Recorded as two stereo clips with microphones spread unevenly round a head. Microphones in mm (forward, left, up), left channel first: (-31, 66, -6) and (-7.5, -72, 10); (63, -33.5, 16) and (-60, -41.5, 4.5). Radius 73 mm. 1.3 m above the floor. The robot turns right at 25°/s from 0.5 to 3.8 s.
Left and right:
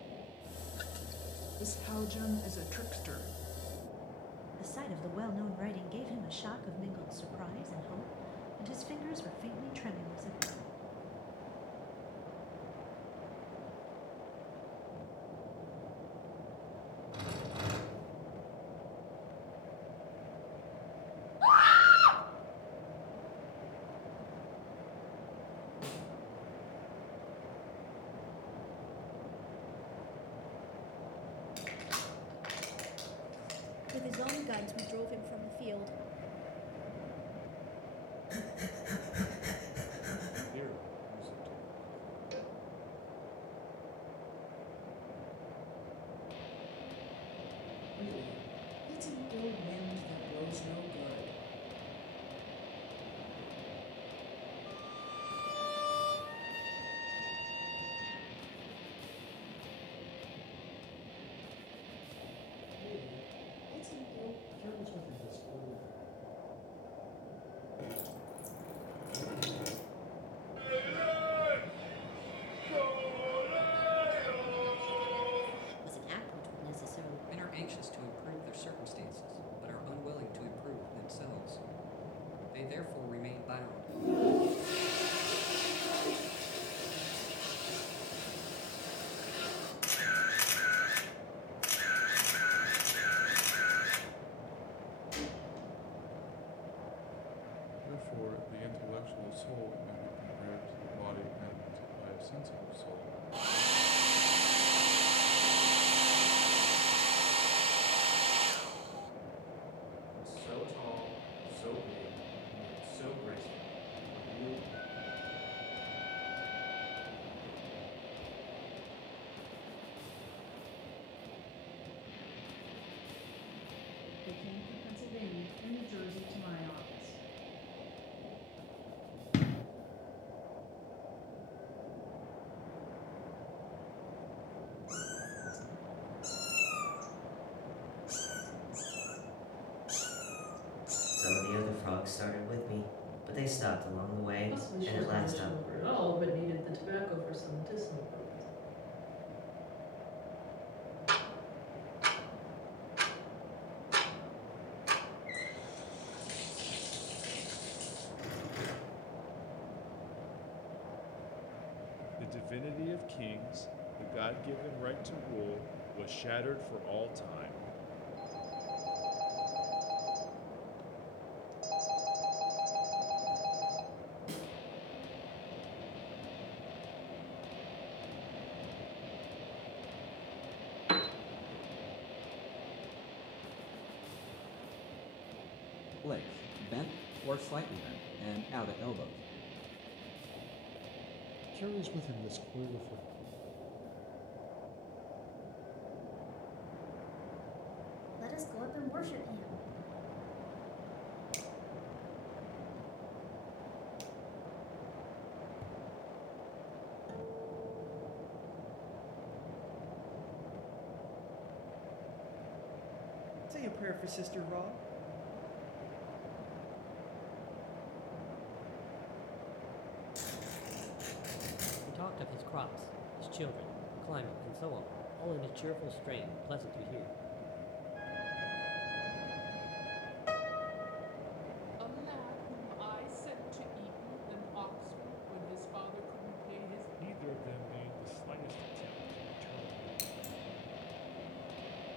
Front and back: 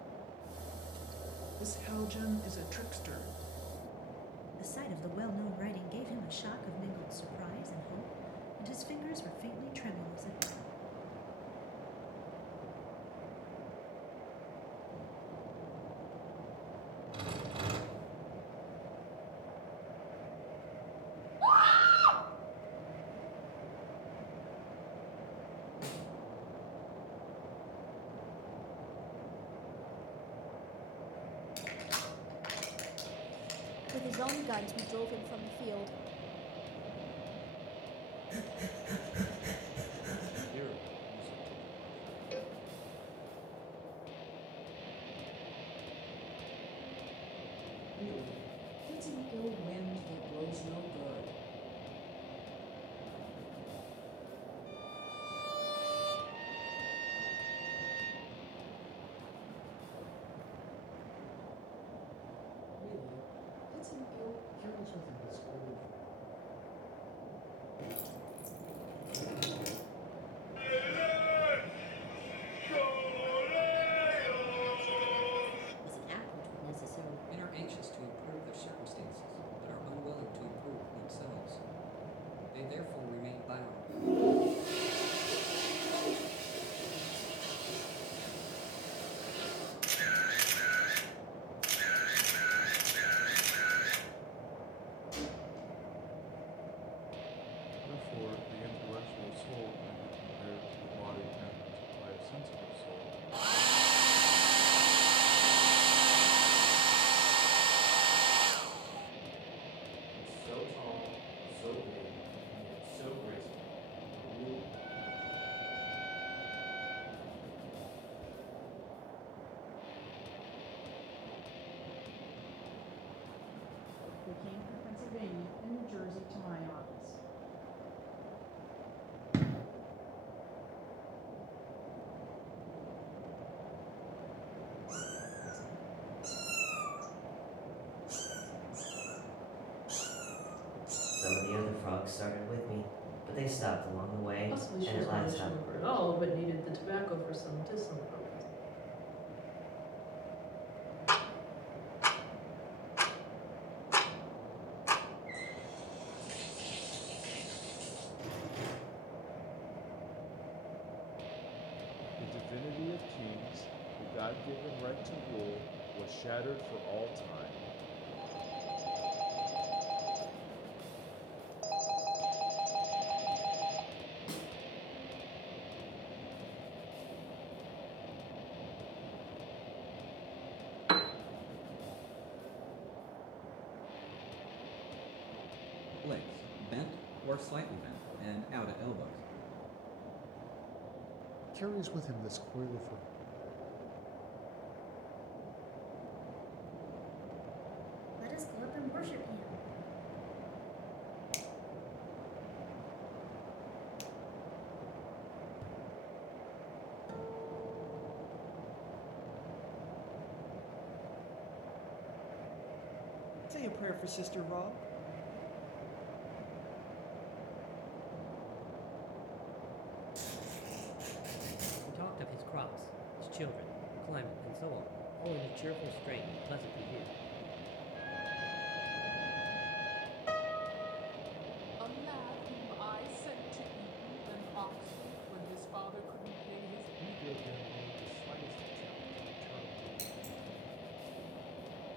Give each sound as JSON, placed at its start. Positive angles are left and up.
{"t": 1.6, "sound": "a woman speaking", "azimuth_deg": 145, "distance_m": 1.3}
{"t": 4.6, "sound": "a woman speaking", "azimuth_deg": 5, "distance_m": 1.1}
{"t": 10.4, "sound": "breaking glass", "azimuth_deg": -175, "distance_m": 1.2}
{"t": 17.1, "sound": "a rattle", "azimuth_deg": -130, "distance_m": 2.0}
{"t": 21.4, "sound": "a scream", "azimuth_deg": 125, "distance_m": 1.1}
{"t": 25.8, "sound": "a snare drum", "azimuth_deg": 15, "distance_m": 2.0}
{"t": 31.6, "sound": "crushing", "azimuth_deg": 0, "distance_m": 2.5}
{"t": 33.9, "sound": "a woman speaking", "azimuth_deg": -115, "distance_m": 0.8}
{"t": 38.3, "sound": "breathing", "azimuth_deg": 110, "distance_m": 5.0}
{"t": 40.5, "sound": "a man speaking", "azimuth_deg": -130, "distance_m": 1.2}
{"t": 42.3, "sound": "a cowbell", "azimuth_deg": -75, "distance_m": 0.5}
{"t": 47.9, "sound": "a woman speaking", "azimuth_deg": 90, "distance_m": 1.8}
{"t": 54.7, "sound": "a violin", "azimuth_deg": 15, "distance_m": 2.0}
{"t": 56.2, "sound": "a trumpet", "azimuth_deg": 140, "distance_m": 2.5}
{"t": 62.8, "sound": "a woman speaking", "azimuth_deg": 165, "distance_m": 6.0}
{"t": 64.5, "sound": "a man speaking", "azimuth_deg": 30, "distance_m": 1.7}
{"t": 67.8, "sound": "dripping", "azimuth_deg": 25, "distance_m": 2.0}
{"t": 70.6, "sound": "singing", "azimuth_deg": -20, "distance_m": 0.8}
{"t": 75.8, "sound": "a woman speaking", "azimuth_deg": 55, "distance_m": 1.2}
{"t": 77.3, "sound": "a man speaking", "azimuth_deg": 130, "distance_m": 1.4}
{"t": 83.9, "sound": "a toilet flushing", "azimuth_deg": 125, "distance_m": 5.0}
{"t": 89.8, "sound": "a camera shutter", "azimuth_deg": 175, "distance_m": 1.3}
{"t": 95.1, "sound": "a gunshot", "azimuth_deg": 70, "distance_m": 3.0}
{"t": 97.8, "sound": "a man speaking", "azimuth_deg": 100, "distance_m": 1.0}
{"t": 103.3, "sound": "a hair dryer", "azimuth_deg": -130, "distance_m": 0.7}
{"t": 110.1, "sound": "a man speaking", "azimuth_deg": 120, "distance_m": 5.5}
{"t": 114.7, "sound": "a trumpet", "azimuth_deg": 25, "distance_m": 3.0}
{"t": 118.2, "sound": "whispering", "azimuth_deg": 25, "distance_m": 3.5}
{"t": 124.3, "sound": "a woman speaking", "azimuth_deg": 90, "distance_m": 1.0}
{"t": 129.3, "sound": "an explosion", "azimuth_deg": 120, "distance_m": 0.5}
{"t": 134.9, "sound": "a cat meowing", "azimuth_deg": 120, "distance_m": 3.5}
{"t": 141.2, "sound": "a man speaking", "azimuth_deg": 85, "distance_m": 3.5}
{"t": 144.5, "sound": "a woman speaking", "azimuth_deg": -50, "distance_m": 4.0}
{"t": 151.1, "sound": "ticking", "azimuth_deg": -65, "distance_m": 1.0}
{"t": 155.3, "sound": "a running tap", "azimuth_deg": 95, "distance_m": 3.0}
{"t": 158.2, "sound": "a rattle", "azimuth_deg": 125, "distance_m": 4.0}
{"t": 162.2, "sound": "a man speaking", "azimuth_deg": 70, "distance_m": 0.5}
{"t": 168.2, "sound": "a phone ringing", "azimuth_deg": -100, "distance_m": 0.7}
{"t": 174.3, "sound": "a snare drum", "azimuth_deg": -40, "distance_m": 2.5}
{"t": 180.9, "sound": "a piano", "azimuth_deg": -130, "distance_m": 0.9}
{"t": 186.0, "sound": "a man speaking", "azimuth_deg": 170, "distance_m": 0.8}
{"t": 191.4, "sound": "a man speaking", "azimuth_deg": -120, "distance_m": 0.5}
{"t": 198.2, "sound": "a woman speaking", "azimuth_deg": 165, "distance_m": 1.9}
{"t": 201.3, "sound": "a finger snap", "azimuth_deg": -25, "distance_m": 0.9}
{"t": 205.6, "sound": "a thud", "azimuth_deg": 175, "distance_m": 1.3}
{"t": 207.1, "sound": "a guitar", "azimuth_deg": -125, "distance_m": 1.4}
{"t": 213.5, "sound": "a man speaking", "azimuth_deg": -35, "distance_m": 0.9}
{"t": 220.2, "sound": "a zipper", "azimuth_deg": 125, "distance_m": 5.5}
{"t": 221.9, "sound": "a man speaking", "azimuth_deg": 40, "distance_m": 0.6}
{"t": 227.9, "sound": "a trumpet", "azimuth_deg": 0, "distance_m": 4.0}
{"t": 230.3, "sound": "a piano", "azimuth_deg": 30, "distance_m": 0.7}
{"t": 231.8, "sound": "a woman speaking", "azimuth_deg": -130, "distance_m": 1.2}
{"t": 237.0, "sound": "a man speaking", "azimuth_deg": 120, "distance_m": 0.9}
{"t": 240.0, "sound": "scissors", "azimuth_deg": 110, "distance_m": 2.5}